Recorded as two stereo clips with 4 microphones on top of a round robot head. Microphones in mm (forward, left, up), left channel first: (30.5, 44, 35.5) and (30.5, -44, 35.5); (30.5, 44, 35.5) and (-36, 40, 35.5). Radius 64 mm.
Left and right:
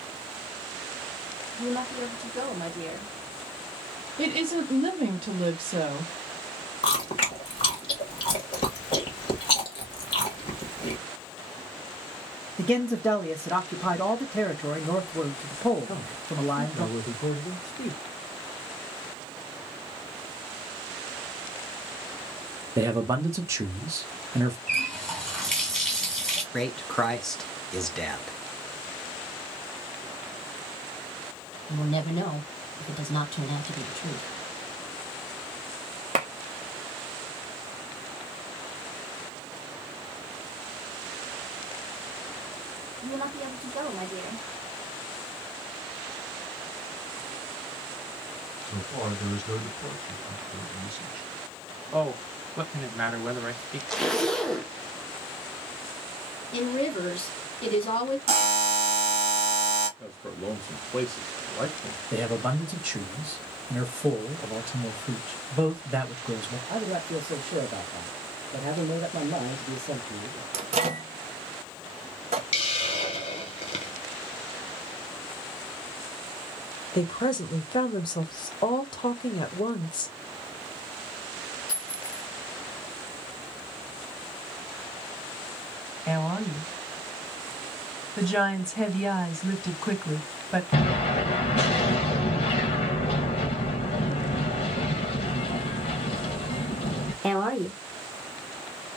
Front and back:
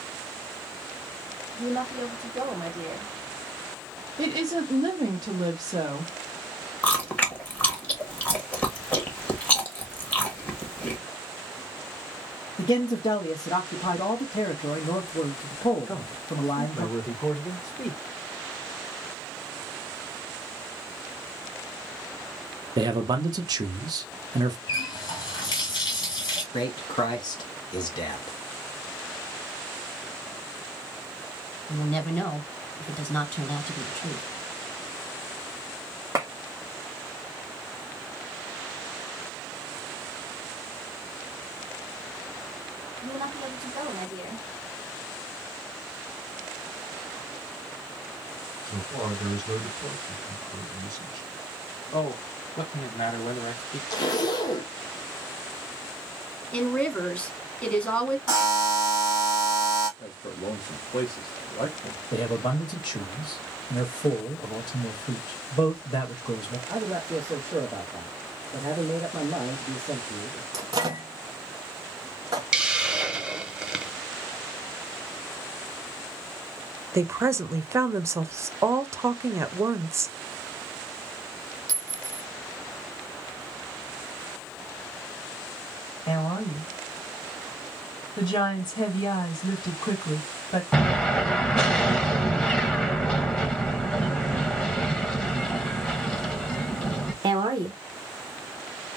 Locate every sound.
1.5 s a woman speaking: 110° right, 1.6 m
4.2 s a woman speaking: 130° right, 0.9 m
6.8 s chewing: 65° left, 1.1 m
12.6 s a man speaking: 5° left, 0.9 m
15.9 s a man speaking: 55° left, 1.0 m
22.8 s a man speaking: 150° right, 0.7 m
24.7 s a running tap: 5° left, 1.7 m
26.5 s a man speaking: 5° left, 0.6 m
31.7 s a woman speaking: 65° left, 1.4 m
36.1 s a clap: 110° right, 0.8 m
43.0 s a woman speaking: 140° right, 1.5 m
48.6 s a man speaking: 160° right, 1.7 m
51.9 s a man speaking: 15° right, 1.1 m
53.9 s a zipper: 5° left, 0.5 m
56.5 s a woman speaking: 75° left, 1.2 m
58.3 s a buzzer: 100° right, 1.5 m
60.0 s a man speaking: 10° left, 0.7 m
62.1 s a man speaking: 5° right, 1.2 m
66.7 s a man speaking: 110° right, 0.8 m
70.5 s a microwave: 120° right, 0.5 m
72.5 s a hiss: 110° left, 0.5 m
76.9 s a woman speaking: 135° left, 0.6 m
81.7 s a clink: 155° left, 0.8 m
86.1 s a woman speaking: 10° left, 1.6 m
90.7 s an explosion: 80° left, 0.9 m
97.2 s a woman speaking: straight behind, 0.7 m